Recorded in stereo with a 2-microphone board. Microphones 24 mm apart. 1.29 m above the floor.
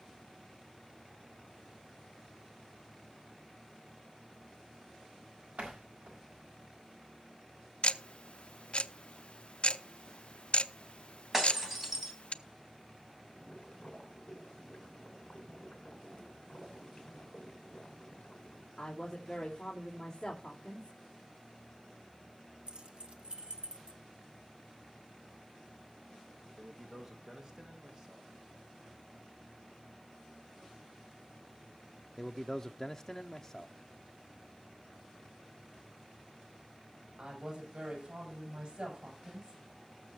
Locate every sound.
5.6 s a door slam: 85° right, 6.5 m
7.8 s ticking: 50° left (ahead or behind), 0.6 m
11.3 s breaking glass: 20° right (ahead or behind), 2.5 m
13.3 s boiling: 25° left (ahead or behind), 5 m
18.8 s a woman speaking: 20° left (ahead or behind), 2.5 m
22.7 s keys jangling: 45° right (ahead or behind), 0.9 m
26.6 s a man speaking: 30° right (ahead or behind), 1.6 m
32.2 s a man speaking: 15° left (ahead or behind), 0.5 m
37.2 s a woman speaking: 50° right (ahead or behind), 7.5 m